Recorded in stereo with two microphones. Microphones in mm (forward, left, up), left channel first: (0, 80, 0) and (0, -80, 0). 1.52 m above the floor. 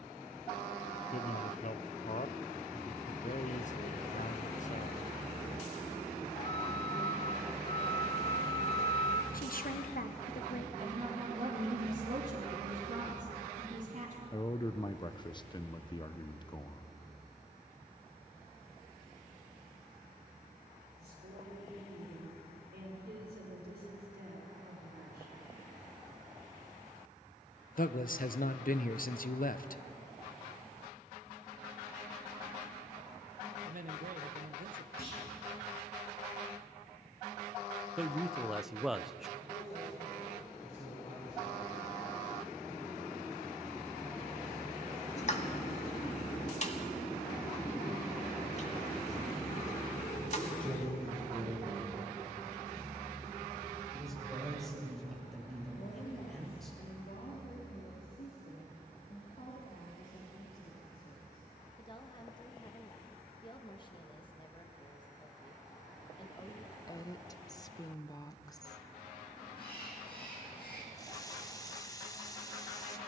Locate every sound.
1.1 s a man speaking: 50° left (ahead or behind), 0.7 m
6.3 s a flute: 40° left (ahead or behind), 1.7 m
9.3 s a woman speaking: 60° left (ahead or behind), 1.2 m
10.8 s a woman speaking: 55° right (ahead or behind), 3.5 m
14.3 s a man speaking: 30° left (ahead or behind), 0.5 m
21.0 s a woman speaking: 90° right, 5 m
27.8 s a man speaking: 60° left (ahead or behind), 0.6 m
33.6 s a man speaking: 60° right (ahead or behind), 0.9 m
35.0 s a clunk: 70° left (ahead or behind), 7.5 m
38.0 s a man speaking: centre (ahead or behind), 0.6 m
39.4 s a man speaking: 50° left (ahead or behind), 7 m
45.2 s a pop: 45° left (ahead or behind), 1.6 m
50.4 s a man speaking: 5° left (ahead or behind), 4.5 m
53.9 s a man speaking: centre (ahead or behind), 7.5 m
55.7 s a woman speaking: 65° left (ahead or behind), 4 m
61.8 s a woman speaking: 30° left (ahead or behind), 1.8 m
66.9 s a woman speaking: 25° left (ahead or behind), 0.7 m
69.5 s a bird: 70° left (ahead or behind), 6.5 m
70.9 s a running tap: 20° left (ahead or behind), 1.1 m